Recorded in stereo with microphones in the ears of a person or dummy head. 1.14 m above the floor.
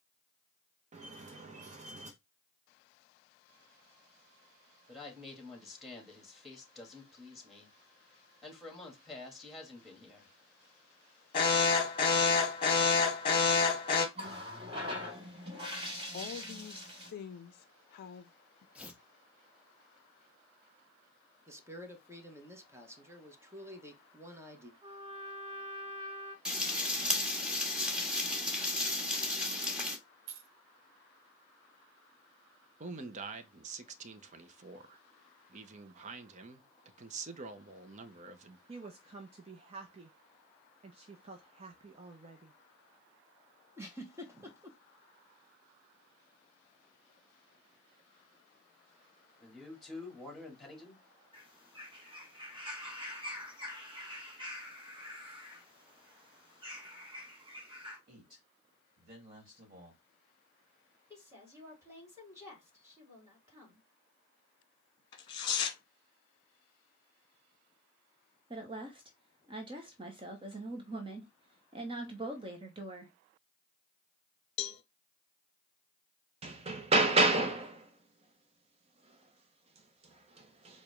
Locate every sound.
0.9 s a squeak: 35° right (ahead or behind), 0.6 m
4.9 s a woman speaking: centre (ahead or behind), 1.9 m
11.3 s an alarm: 25° left (ahead or behind), 1.2 m
14.2 s a running tap: 30° right (ahead or behind), 1.4 m
16.1 s a woman speaking: 50° left (ahead or behind), 0.5 m
18.8 s tearing paper: 10° right (ahead or behind), 0.8 m
21.5 s a man speaking: 15° right (ahead or behind), 1.0 m
24.8 s a trumpet: 25° right (ahead or behind), 3 m
26.4 s frying: 5° right (ahead or behind), 1.2 m
30.3 s keys jangling: 70° right (ahead or behind), 1.0 m
32.8 s a man speaking: 40° right (ahead or behind), 0.6 m
38.7 s a woman speaking: 40° right (ahead or behind), 0.6 m
43.8 s a giggle: 15° right (ahead or behind), 0.7 m
49.4 s a man speaking: centre (ahead or behind), 1.9 m
51.3 s a bird: 20° right (ahead or behind), 1.2 m
58.1 s a man speaking: 25° right (ahead or behind), 1.9 m
61.1 s a woman speaking: 20° right (ahead or behind), 2.5 m
65.1 s tearing paper: 25° left (ahead or behind), 1.3 m
68.5 s a woman speaking: 25° right (ahead or behind), 0.8 m
74.6 s a cowbell: 35° left (ahead or behind), 0.8 m
76.4 s hammering: 35° right (ahead or behind), 0.7 m